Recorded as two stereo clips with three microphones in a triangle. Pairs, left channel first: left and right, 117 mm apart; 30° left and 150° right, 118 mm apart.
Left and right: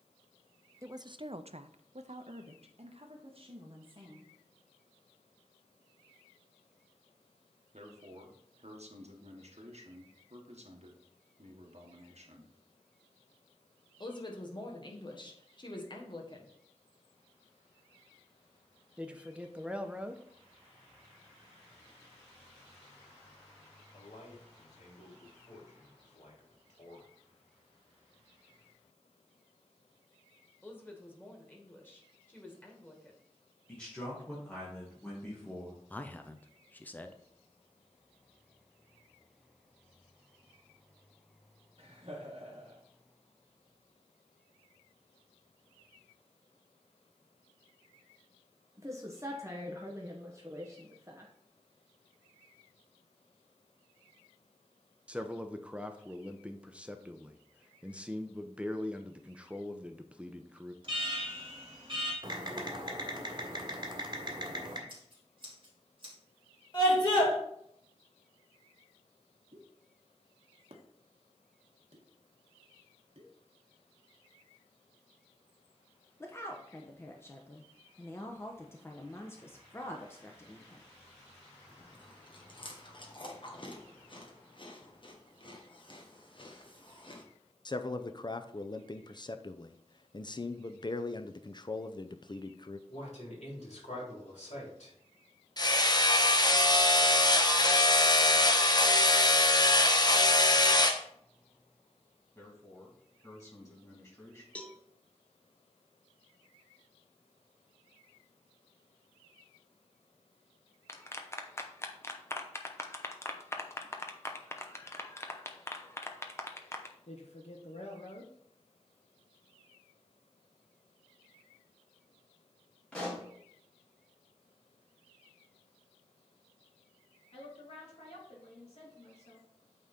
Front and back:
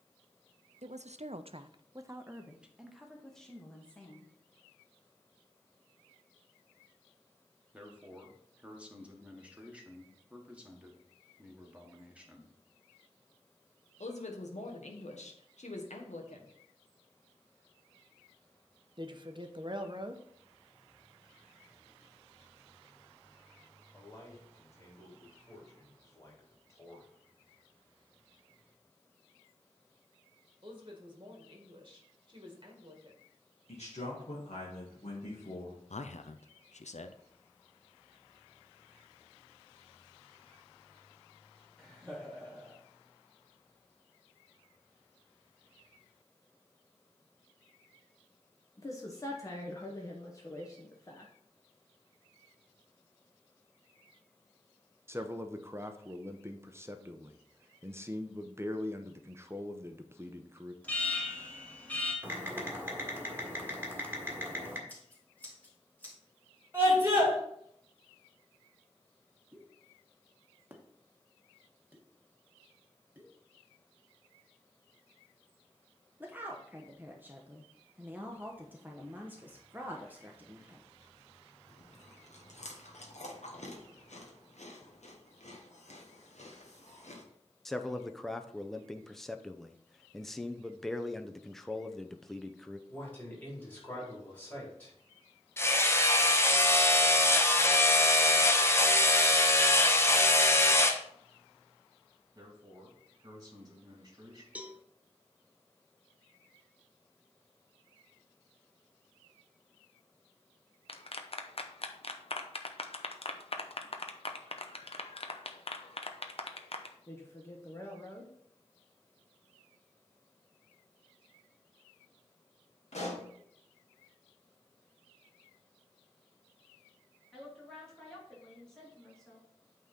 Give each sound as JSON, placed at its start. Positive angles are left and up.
{"t": 0.8, "sound": "a woman speaking", "azimuth_deg": -155, "distance_m": 0.6}
{"t": 7.7, "sound": "a man speaking", "azimuth_deg": -70, "distance_m": 1.4}
{"t": 14.0, "sound": "a woman speaking", "azimuth_deg": 40, "distance_m": 1.3}
{"t": 19.0, "sound": "a man speaking", "azimuth_deg": -165, "distance_m": 0.7}
{"t": 23.9, "sound": "a man speaking", "azimuth_deg": 95, "distance_m": 3.0}
{"t": 30.6, "sound": "a woman speaking", "azimuth_deg": 165, "distance_m": 1.8}
{"t": 33.7, "sound": "a man speaking", "azimuth_deg": 5, "distance_m": 1.7}
{"t": 35.9, "sound": "a man speaking", "azimuth_deg": 15, "distance_m": 0.6}
{"t": 41.8, "sound": "laughter", "azimuth_deg": -55, "distance_m": 1.8}
{"t": 48.8, "sound": "a woman speaking", "azimuth_deg": -30, "distance_m": 0.9}
{"t": 55.1, "sound": "a man speaking", "azimuth_deg": -155, "distance_m": 0.6}
{"t": 60.8, "sound": "an alarm", "azimuth_deg": -45, "distance_m": 2.5}
{"t": 62.2, "sound": "typing on a keyboard", "azimuth_deg": -90, "distance_m": 1.6}
{"t": 64.9, "sound": "scissors", "azimuth_deg": -45, "distance_m": 2.5}
{"t": 66.7, "sound": "a scream", "azimuth_deg": 140, "distance_m": 3.5}
{"t": 69.5, "sound": "a pop", "azimuth_deg": -80, "distance_m": 1.2}
{"t": 76.2, "sound": "a woman speaking", "azimuth_deg": 145, "distance_m": 0.7}
{"t": 81.7, "sound": "chewing", "azimuth_deg": 45, "distance_m": 1.3}
{"t": 87.7, "sound": "a man speaking", "azimuth_deg": 115, "distance_m": 0.5}
{"t": 92.9, "sound": "a man speaking", "azimuth_deg": 105, "distance_m": 3.5}
{"t": 95.6, "sound": "hammering", "azimuth_deg": 80, "distance_m": 0.8}
{"t": 102.3, "sound": "a man speaking", "azimuth_deg": 155, "distance_m": 3.0}
{"t": 104.5, "sound": "a cowbell", "azimuth_deg": 155, "distance_m": 0.7}
{"t": 110.9, "sound": "a clap", "azimuth_deg": 30, "distance_m": 0.7}
{"t": 117.1, "sound": "a man speaking", "azimuth_deg": 95, "distance_m": 0.9}
{"t": 122.9, "sound": "a pop", "azimuth_deg": 10, "distance_m": 1.8}
{"t": 127.3, "sound": "a woman speaking", "azimuth_deg": 115, "distance_m": 3.0}